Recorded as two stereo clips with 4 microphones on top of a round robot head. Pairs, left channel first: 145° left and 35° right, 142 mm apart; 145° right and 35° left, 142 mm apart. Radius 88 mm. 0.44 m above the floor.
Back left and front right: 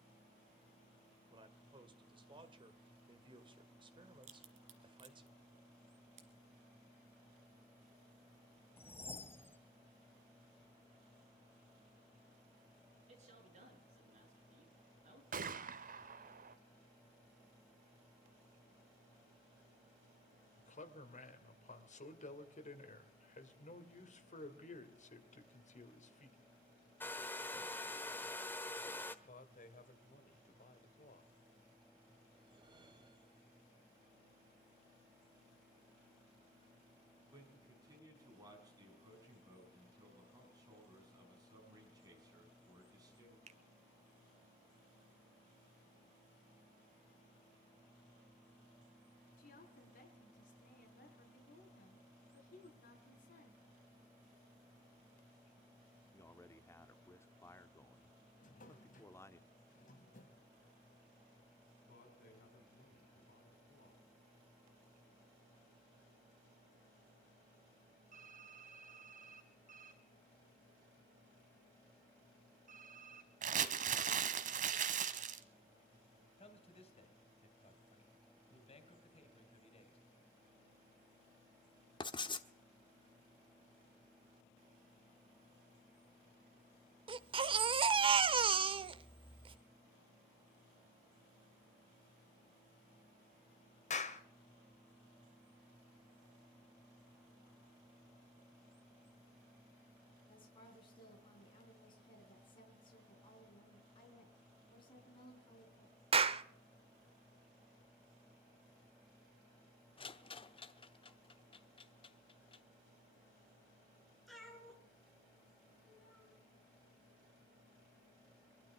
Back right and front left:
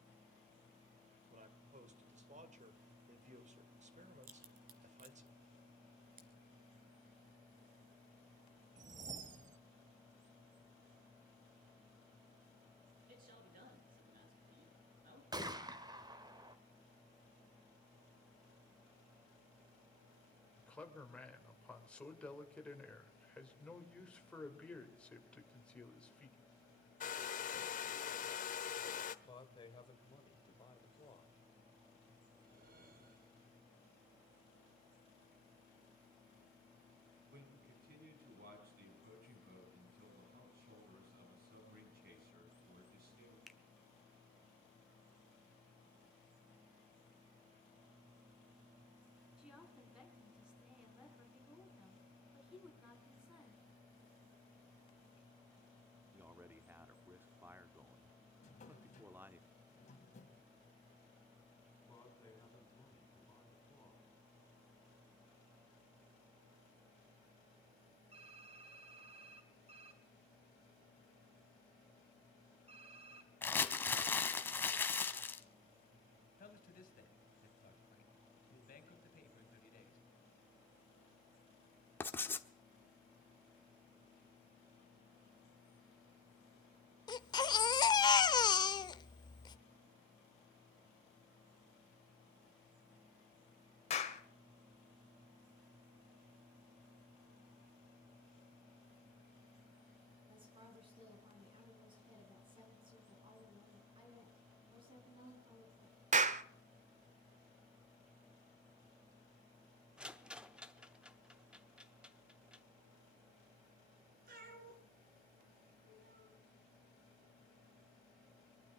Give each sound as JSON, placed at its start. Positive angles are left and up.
{"t": 1.3, "sound": "a man speaking", "azimuth_deg": 15, "distance_m": 2.0}
{"t": 4.2, "sound": "a crack", "azimuth_deg": 10, "distance_m": 2.5}
{"t": 8.8, "sound": "a whoosh", "azimuth_deg": 70, "distance_m": 0.9}
{"t": 13.1, "sound": "a man speaking", "azimuth_deg": 5, "distance_m": 6.5}
{"t": 15.3, "sound": "a gunshot", "azimuth_deg": -25, "distance_m": 1.1}
{"t": 20.6, "sound": "a man speaking", "azimuth_deg": 130, "distance_m": 2.5}
{"t": 27.0, "sound": "a hair dryer", "azimuth_deg": -140, "distance_m": 1.2}
{"t": 29.2, "sound": "a man speaking", "azimuth_deg": 160, "distance_m": 2.0}
{"t": 32.3, "sound": "a whoosh", "azimuth_deg": 25, "distance_m": 2.0}
{"t": 37.3, "sound": "a man speaking", "azimuth_deg": 30, "distance_m": 5.5}
{"t": 43.5, "sound": "a finger snap", "azimuth_deg": -55, "distance_m": 1.3}
{"t": 49.4, "sound": "a woman speaking", "azimuth_deg": 120, "distance_m": 4.5}
{"t": 56.1, "sound": "a man speaking", "azimuth_deg": 95, "distance_m": 0.9}
{"t": 58.4, "sound": "a drawer", "azimuth_deg": 175, "distance_m": 2.0}
{"t": 61.9, "sound": "a man speaking", "azimuth_deg": 135, "distance_m": 4.5}
{"t": 68.1, "sound": "typing on a keyboard", "azimuth_deg": -10, "distance_m": 3.5}
{"t": 73.4, "sound": "crumpling", "azimuth_deg": -70, "distance_m": 1.1}
{"t": 76.4, "sound": "a man speaking", "azimuth_deg": -165, "distance_m": 2.5}
{"t": 82.0, "sound": "writing", "azimuth_deg": 150, "distance_m": 1.2}
{"t": 87.1, "sound": "a baby crying", "azimuth_deg": -85, "distance_m": 0.6}
{"t": 93.9, "sound": "a clap", "azimuth_deg": 175, "distance_m": 1.8}
{"t": 100.3, "sound": "a woman speaking", "azimuth_deg": 90, "distance_m": 4.5}
{"t": 106.1, "sound": "a clap", "azimuth_deg": 10, "distance_m": 1.0}
{"t": 110.0, "sound": "a rattle", "azimuth_deg": 115, "distance_m": 0.9}
{"t": 114.3, "sound": "a cat meowing", "azimuth_deg": 55, "distance_m": 4.0}